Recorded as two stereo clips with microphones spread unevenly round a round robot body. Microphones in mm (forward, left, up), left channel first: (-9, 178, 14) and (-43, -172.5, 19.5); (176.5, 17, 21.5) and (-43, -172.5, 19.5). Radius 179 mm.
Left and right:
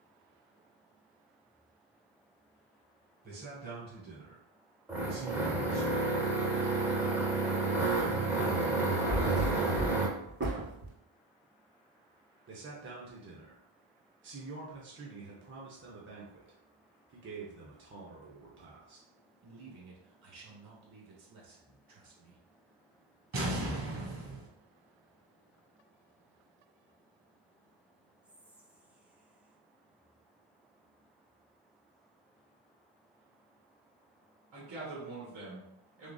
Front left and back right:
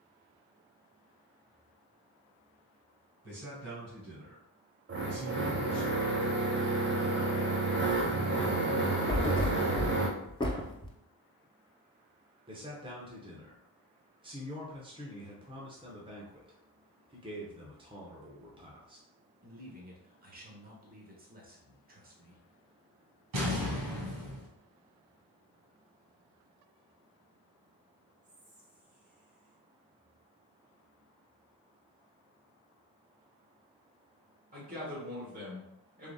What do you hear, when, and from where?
3.2 s a man speaking: 150° right, 1.8 m
4.9 s a drill: straight behind, 0.9 m
9.1 s a thud: 35° right, 1.1 m
12.5 s a man speaking: 85° right, 0.8 m
19.4 s a man speaking: 95° right, 1.3 m
23.3 s an explosion: 145° right, 1.7 m
28.2 s whispering: straight behind, 0.8 m
34.5 s a man speaking: 105° right, 1.5 m